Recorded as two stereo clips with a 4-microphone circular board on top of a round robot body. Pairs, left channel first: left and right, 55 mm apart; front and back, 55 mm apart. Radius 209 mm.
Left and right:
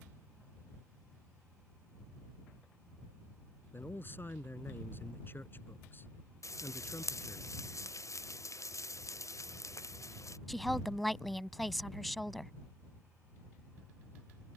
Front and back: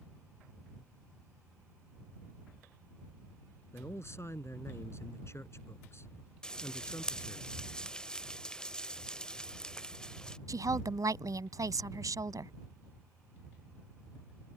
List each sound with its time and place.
3.7 s a man speaking: 40° left
6.4 s frying: 75° left
10.5 s a woman speaking: straight behind